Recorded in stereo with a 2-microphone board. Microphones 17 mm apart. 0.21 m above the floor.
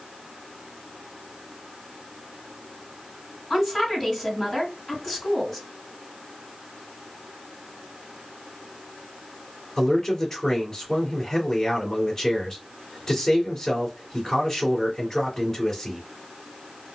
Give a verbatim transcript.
"On Saturday," said Mother, "at the schools." A lurch of the train swung him heavily out among the chairs. To save himself, he caught a shoulder and dropped into a seat.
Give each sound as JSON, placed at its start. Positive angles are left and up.
{"t": 3.5, "sound": "a woman speaking", "side_deg": -5, "distance_m": 3.0}
{"t": 9.8, "sound": "a man speaking", "side_deg": 15, "distance_m": 2.0}